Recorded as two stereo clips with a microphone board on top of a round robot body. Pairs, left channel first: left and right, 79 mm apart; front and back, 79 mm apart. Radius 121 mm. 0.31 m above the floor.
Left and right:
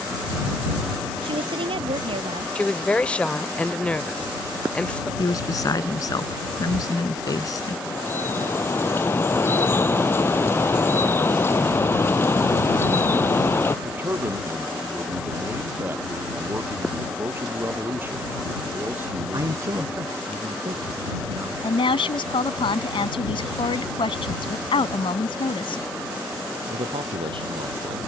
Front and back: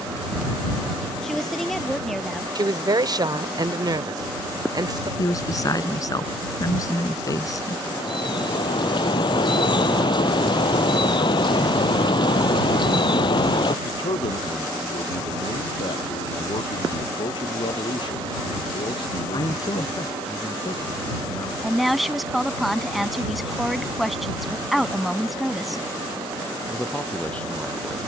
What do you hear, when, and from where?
1.2 s a woman speaking: 85° right
2.5 s a woman speaking: 165° left
5.2 s a woman speaking: 45° left
7.9 s dripping: 25° left
13.8 s a man speaking: 25° right
19.3 s a man speaking: 40° right
21.6 s a woman speaking: 90° left
26.7 s a man speaking: 75° right